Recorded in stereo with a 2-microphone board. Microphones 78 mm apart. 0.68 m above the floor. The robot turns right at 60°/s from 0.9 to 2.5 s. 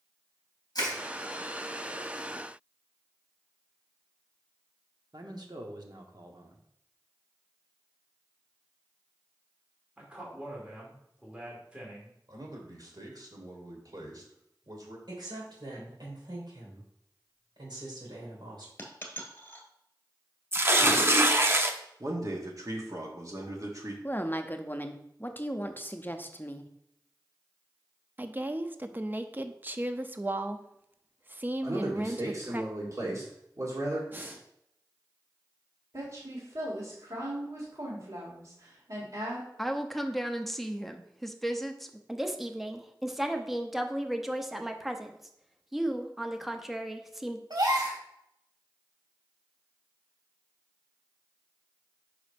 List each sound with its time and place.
0.8 s crushing: 60° left (ahead or behind), 3.5 m; by 0.9 s 55° left (ahead or behind), 3.5 m
5.1 s a man speaking: 60° right (ahead or behind), 1.1 m
10.0 s a man speaking: 15° right (ahead or behind), 2.5 m
12.3 s a man speaking: 60° right (ahead or behind), 2 m
15.1 s a woman speaking: 70° right (ahead or behind), 3 m
18.8 s a dropped coin: 25° left (ahead or behind), 1.5 m
20.5 s tearing paper: 35° right (ahead or behind), 0.7 m
22.0 s a man speaking: 45° right (ahead or behind), 1.4 m
24.0 s a woman speaking: 25° left (ahead or behind), 0.6 m
28.2 s a woman speaking: 25° right (ahead or behind), 0.5 m
31.6 s a man speaking: 45° right (ahead or behind), 2.0 m
34.1 s breathing: 25° right (ahead or behind), 1.0 m
35.9 s a woman speaking: 60° right (ahead or behind), 1.9 m
39.6 s a woman speaking: centre (ahead or behind), 0.6 m
42.1 s a woman speaking: centre (ahead or behind), 0.6 m
47.5 s a gasp: 65° right (ahead or behind), 2 m